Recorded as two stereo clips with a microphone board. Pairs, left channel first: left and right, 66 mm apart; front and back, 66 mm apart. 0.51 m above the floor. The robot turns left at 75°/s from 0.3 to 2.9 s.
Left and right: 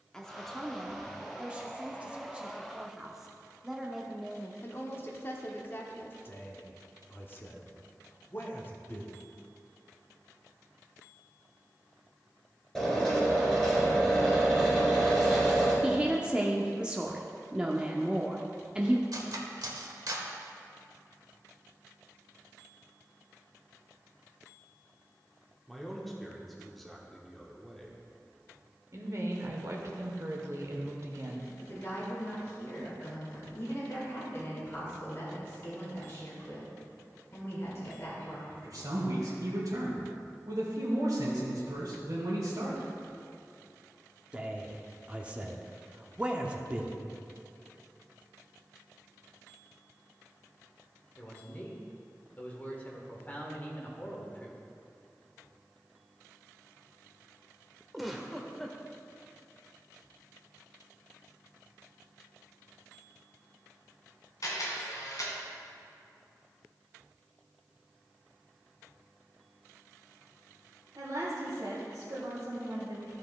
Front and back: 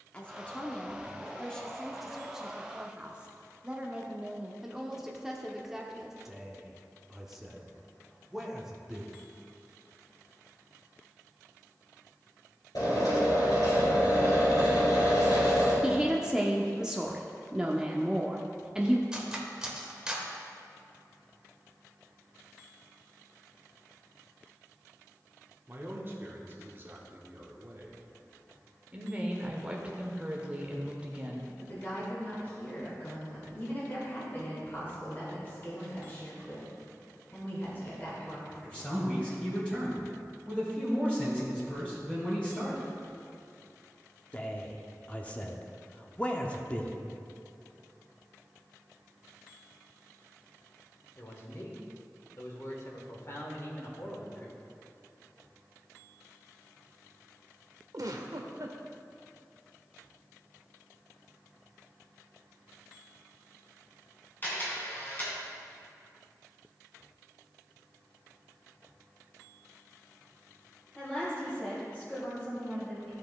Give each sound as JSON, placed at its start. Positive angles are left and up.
{"t": 0.1, "sound": "a woman speaking", "azimuth_deg": 30, "distance_m": 0.7}
{"t": 4.6, "sound": "a woman speaking", "azimuth_deg": 100, "distance_m": 0.9}
{"t": 6.2, "sound": "a man speaking", "azimuth_deg": 100, "distance_m": 1.0}
{"t": 12.8, "sound": "a drill", "azimuth_deg": 5, "distance_m": 3.0}
{"t": 15.8, "sound": "a woman speaking", "azimuth_deg": -135, "distance_m": 0.6}
{"t": 19.1, "sound": "cutlery clinking", "azimuth_deg": -105, "distance_m": 1.0}
{"t": 25.7, "sound": "a man speaking", "azimuth_deg": 175, "distance_m": 1.2}
{"t": 28.9, "sound": "a woman speaking", "azimuth_deg": -115, "distance_m": 1.2}
{"t": 31.6, "sound": "a woman speaking", "azimuth_deg": 50, "distance_m": 1.7}
{"t": 38.5, "sound": "a man speaking", "azimuth_deg": -75, "distance_m": 2.0}
{"t": 44.3, "sound": "a man speaking", "azimuth_deg": -45, "distance_m": 0.7}
{"t": 51.2, "sound": "a man speaking", "azimuth_deg": 30, "distance_m": 1.4}
{"t": 57.9, "sound": "a giggle", "azimuth_deg": 180, "distance_m": 0.7}
{"t": 64.4, "sound": "a camera shutter", "azimuth_deg": 55, "distance_m": 2.0}
{"t": 71.0, "sound": "a woman speaking", "azimuth_deg": -75, "distance_m": 2.0}